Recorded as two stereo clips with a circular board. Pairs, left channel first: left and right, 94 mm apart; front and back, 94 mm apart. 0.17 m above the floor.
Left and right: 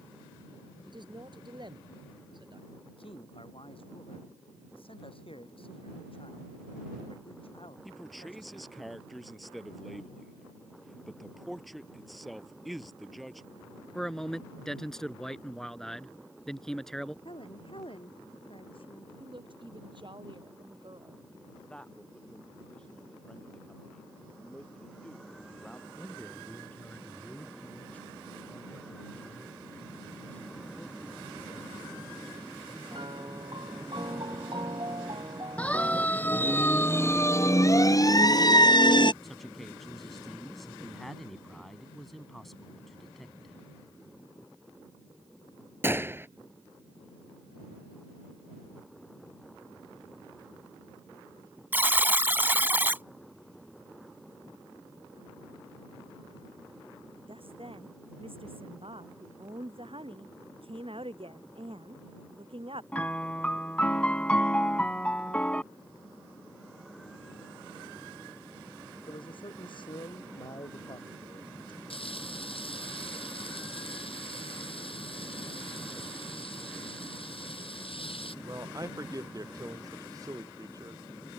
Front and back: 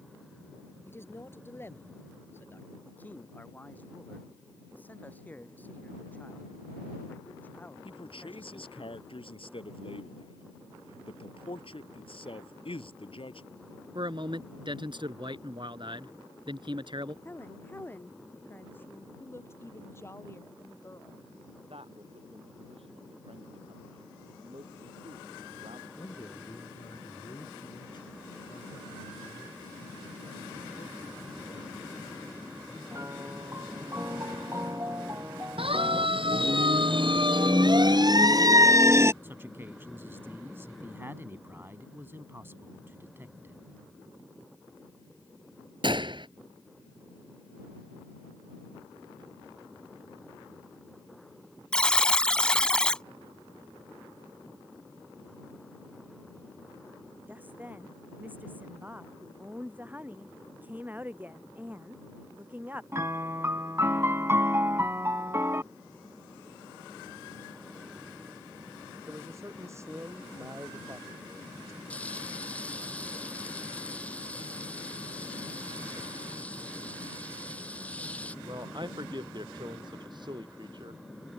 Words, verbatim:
It is not a dilemma, said I. You, our wise ruler, sent us here to see your good child. child. He portrays his characters instead of labeling, but the portrait itself is the judgment. For a moment, Denton stood white and wild-eyed. Then came a terrible Helen, Helen, cried she, who looked even jollier than the girl. That was the imposition of the friendly couple. Most of the students around the window. Such occasions as these, if he had any pride, it was impossible to detect it. Just then, Mister Sinbad, who owned the honey, came out again and, looking up, there was a certain slim, mild apartment. Well, I forgive their killing such a silly creature.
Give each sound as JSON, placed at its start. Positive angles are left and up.
{"t": 0.9, "sound": "a man speaking", "azimuth_deg": -65}
{"t": 2.9, "sound": "a man speaking", "azimuth_deg": 70}
{"t": 7.8, "sound": "a man speaking", "azimuth_deg": 0}
{"t": 13.9, "sound": "a man speaking", "azimuth_deg": 175}
{"t": 17.2, "sound": "a woman speaking", "azimuth_deg": 70}
{"t": 19.2, "sound": "a woman speaking", "azimuth_deg": -60}
{"t": 21.7, "sound": "a man speaking", "azimuth_deg": 170}
{"t": 26.0, "sound": "a man speaking", "azimuth_deg": 20}
{"t": 32.9, "sound": "a piano", "azimuth_deg": -120}
{"t": 35.6, "sound": "a siren", "azimuth_deg": 165}
{"t": 39.2, "sound": "a man speaking", "azimuth_deg": 175}
{"t": 45.8, "sound": "a gunshot", "azimuth_deg": -155}
{"t": 51.7, "sound": "a buzzer", "azimuth_deg": -65}
{"t": 57.3, "sound": "a woman speaking", "azimuth_deg": -110}
{"t": 62.9, "sound": "a piano", "azimuth_deg": 155}
{"t": 69.1, "sound": "a man speaking", "azimuth_deg": 120}
{"t": 71.9, "sound": "frying", "azimuth_deg": 75}
{"t": 78.5, "sound": "a man speaking", "azimuth_deg": -140}